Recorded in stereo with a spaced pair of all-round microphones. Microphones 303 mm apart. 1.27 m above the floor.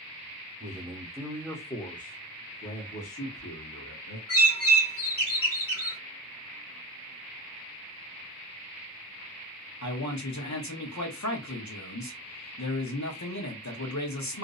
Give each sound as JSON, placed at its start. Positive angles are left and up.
{"t": 0.6, "sound": "a man speaking", "side_deg": -25, "distance_m": 0.8}
{"t": 4.3, "sound": "a bird", "side_deg": 45, "distance_m": 1.3}
{"t": 9.8, "sound": "a man speaking", "side_deg": 65, "distance_m": 0.8}